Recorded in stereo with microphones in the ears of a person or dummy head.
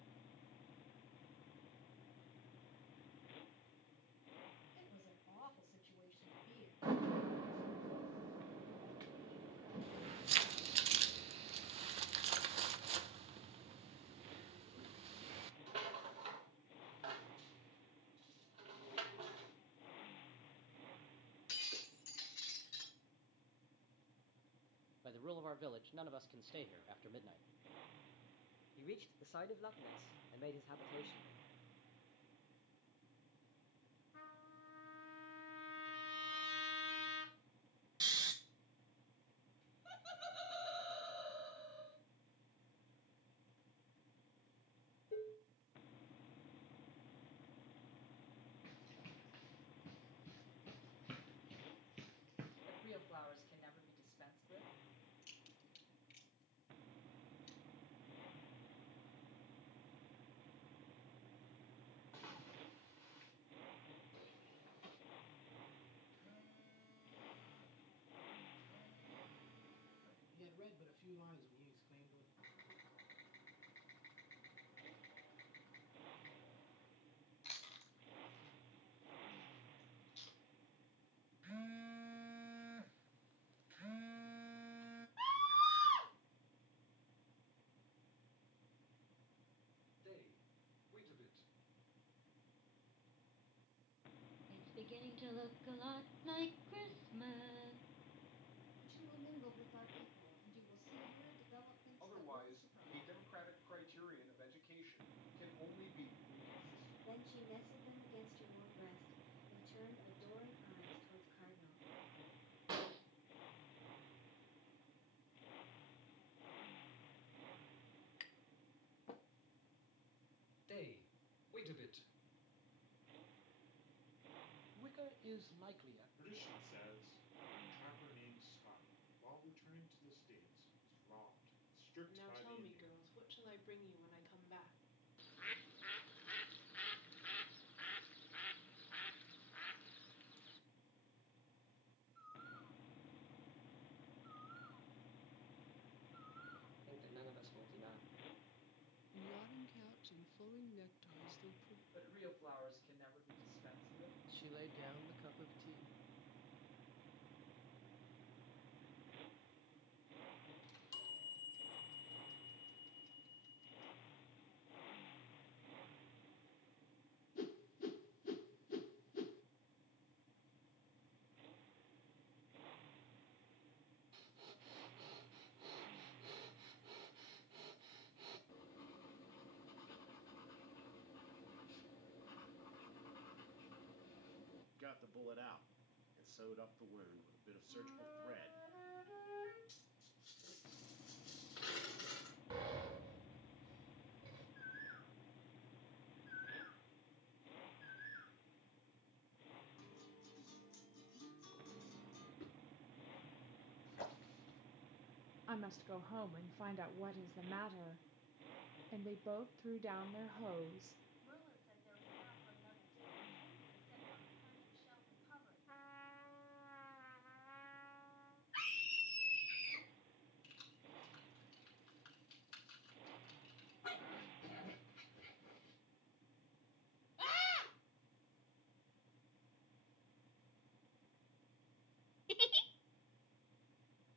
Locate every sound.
4.7 s a woman speaking: 50° left (ahead or behind), 6.5 m
6.8 s a door slam: 20° right (ahead or behind), 1.9 m
9.8 s keys jangling: 35° right (ahead or behind), 0.5 m
15.7 s a rattle: 35° right (ahead or behind), 1.6 m
21.5 s breaking glass: 75° left (ahead or behind), 3.5 m
25.0 s a man speaking: 25° right (ahead or behind), 0.6 m
28.8 s a man speaking: 50° left (ahead or behind), 0.7 m
34.1 s a trumpet: 60° left (ahead or behind), 3.5 m
38.0 s snoring: 25° right (ahead or behind), 0.9 m
39.6 s laughter: centre (ahead or behind), 2 m
45.1 s dishes clattering: 45° left (ahead or behind), 0.8 m
48.6 s running footsteps: 20° left (ahead or behind), 3.5 m; by 52.6 s 10° right (ahead or behind), 1.4 m
52.7 s a woman speaking: 25° left (ahead or behind), 2.5 m
55.2 s a crack: 55° left (ahead or behind), 3.5 m
62.1 s a splash: 10° left (ahead or behind), 3.5 m
64.1 s footsteps: 40° left (ahead or behind), 6 m
66.1 s a phone buzzing: 5° left (ahead or behind), 5 m
70.3 s a man speaking: 45° left (ahead or behind), 2 m
72.4 s typing on a keyboard: 15° left (ahead or behind), 5.5 m
77.4 s chewing: 35° left (ahead or behind), 1.0 m
81.4 s a phone buzzing: 10° right (ahead or behind), 0.5 m
85.2 s a scream: centre (ahead or behind), 3.5 m
90.0 s a man speaking: 20° left (ahead or behind), 4 m
94.5 s singing: 10° right (ahead or behind), 1.1 m
98.8 s a woman speaking: 85° left, 2 m
102.0 s a man speaking: 15° left (ahead or behind), 5 m
107.0 s a woman speaking: 55° left (ahead or behind), 4 m
112.7 s an explosion: 25° right (ahead or behind), 1.6 m
118.2 s tapping: 40° left (ahead or behind), 0.8 m
120.7 s a man speaking: 45° left (ahead or behind), 2.5 m
124.8 s a man speaking: 30° right (ahead or behind), 1.2 m
126.2 s a man speaking: 60° left (ahead or behind), 3.5 m
132.1 s a woman speaking: 55° left (ahead or behind), 3 m
135.2 s a bird: 10° left (ahead or behind), 0.9 m
142.2 s a bird: centre (ahead or behind), 1.7 m
146.9 s a man speaking: 30° right (ahead or behind), 1.5 m
149.1 s a woman speaking: 70° left (ahead or behind), 0.5 m
151.9 s a woman speaking: 25° left (ahead or behind), 4 m
154.3 s a woman speaking: 20° right (ahead or behind), 0.6 m
160.6 s a chime: 20° left (ahead or behind), 1.6 m
167.3 s a whoosh: 50° left (ahead or behind), 0.6 m
174.1 s breathing: 30° right (ahead or behind), 1.1 m
178.5 s writing: 20° left (ahead or behind), 0.8 m
184.8 s a man speaking: 65° right (ahead or behind), 1.5 m
187.7 s a flute: 10° right (ahead or behind), 4.5 m
189.7 s a dropped coin: 75° left (ahead or behind), 4 m
192.5 s a sliding door: 25° right (ahead or behind), 2.5 m
194.6 s a bird: 65° left (ahead or behind), 3 m
199.8 s a guitar: 75° left (ahead or behind), 4.5 m
202.4 s a thud: 55° left (ahead or behind), 5 m
205.5 s a woman speaking: 20° right (ahead or behind), 0.6 m
211.2 s a woman speaking: centre (ahead or behind), 6 m
215.7 s a trumpet: 10° left (ahead or behind), 0.9 m
218.5 s a scream: 55° left (ahead or behind), 6 m
220.4 s keys jangling: 85° left, 3.5 m
223.8 s a dog barking: 45° left (ahead or behind), 5.5 m
227.2 s a scream: 45° left (ahead or behind), 3 m
232.3 s a giggle: 5° left (ahead or behind), 0.6 m